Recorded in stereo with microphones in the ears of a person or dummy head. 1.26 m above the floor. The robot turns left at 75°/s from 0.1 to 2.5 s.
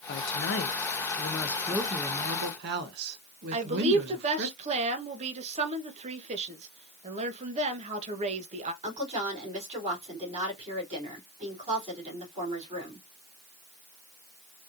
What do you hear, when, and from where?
0.1 s a woman speaking: 115° left, 0.7 m; by 4.5 s 65° right, 0.7 m
3.5 s a woman speaking: 35° right (ahead or behind), 1.0 m
8.8 s a woman speaking: 35° right (ahead or behind), 3 m